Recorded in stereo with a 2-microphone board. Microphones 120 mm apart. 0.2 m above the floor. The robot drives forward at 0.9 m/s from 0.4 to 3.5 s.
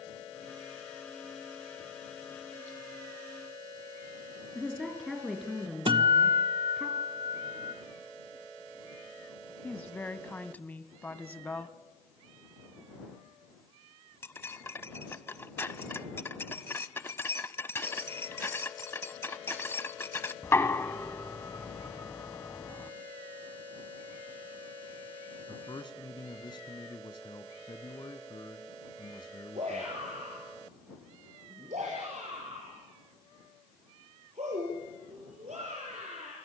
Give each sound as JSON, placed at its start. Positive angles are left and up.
{"t": 4.5, "sound": "a woman speaking", "side_deg": 0, "distance_m": 3.5}
{"t": 5.9, "sound": "a guitar", "side_deg": -45, "distance_m": 0.6}
{"t": 9.6, "sound": "a woman speaking", "side_deg": 15, "distance_m": 1.0}
{"t": 14.2, "sound": "cutlery clinking", "side_deg": 20, "distance_m": 0.6}
{"t": 20.4, "sound": "knocking", "side_deg": 20, "distance_m": 0.9}
{"t": 25.5, "sound": "a man speaking", "side_deg": 40, "distance_m": 1.7}
{"t": 29.6, "sound": "a shout", "side_deg": -75, "distance_m": 5.0}